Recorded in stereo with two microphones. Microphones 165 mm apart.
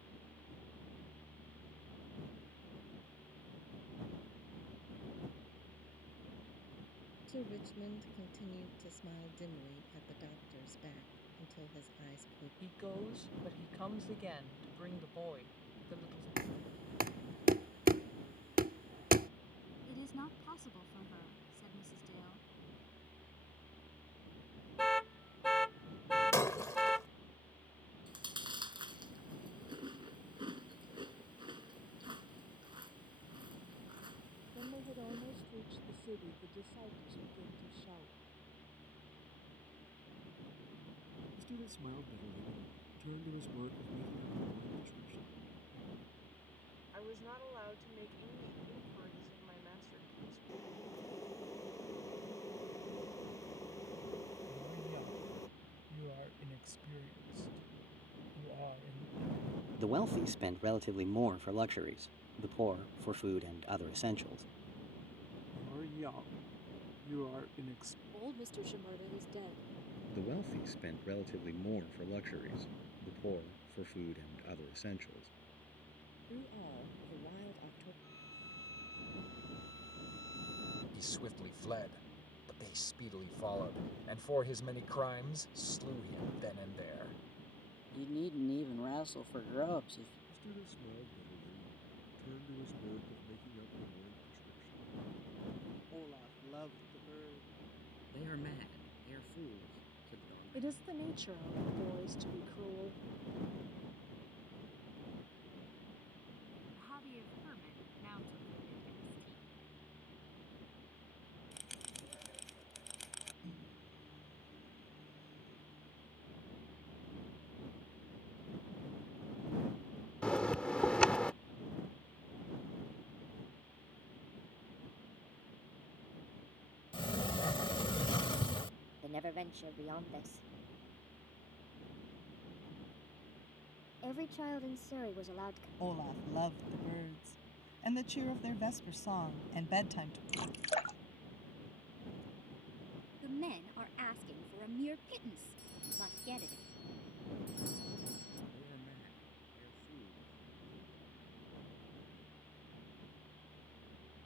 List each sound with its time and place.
7.3 s a woman speaking: 55° left (ahead or behind)
12.6 s a woman speaking: 5° right (ahead or behind)
16.4 s knocking: 55° right (ahead or behind)
19.9 s a woman speaking: 20° left (ahead or behind)
24.8 s an alarm: centre (ahead or behind)
26.3 s breaking glass: 15° left (ahead or behind)
28.1 s chewing: 25° right (ahead or behind)
34.5 s a woman speaking: 30° right (ahead or behind)
41.4 s a man speaking: 45° right (ahead or behind)
46.9 s a woman speaking: 20° right (ahead or behind)
50.5 s boiling: 20° left (ahead or behind)
54.5 s a woman speaking: 60° right (ahead or behind)
59.8 s a man speaking: 35° right (ahead or behind)
65.5 s a woman speaking: 20° right (ahead or behind)
68.1 s a woman speaking: 30° right (ahead or behind)
70.1 s a man speaking: 85° left
76.3 s a woman speaking: 85° left
78.0 s a violin: 20° left (ahead or behind)
80.9 s a man speaking: 25° left (ahead or behind)
87.9 s a man speaking: 30° left (ahead or behind)
90.3 s a man speaking: 75° left (ahead or behind)
95.9 s a woman speaking: centre (ahead or behind)
98.1 s a man speaking: 55° left (ahead or behind)
100.5 s a woman speaking: 25° right (ahead or behind)
106.8 s a woman speaking: 10° right (ahead or behind)
111.5 s a bell: centre (ahead or behind)
113.4 s a microwave: 70° right (ahead or behind)
120.2 s a bell: 5° left (ahead or behind)
126.9 s a sliding door: 30° left (ahead or behind)
129.0 s a woman speaking: 40° right (ahead or behind)
134.0 s a woman speaking: 20° left (ahead or behind)
135.8 s a woman speaking: 40° left (ahead or behind)
140.3 s dripping: 35° left (ahead or behind)
143.2 s a woman speaking: 50° right (ahead or behind)
145.6 s a doorbell: 75° left (ahead or behind)
148.5 s a man speaking: 50° left (ahead or behind)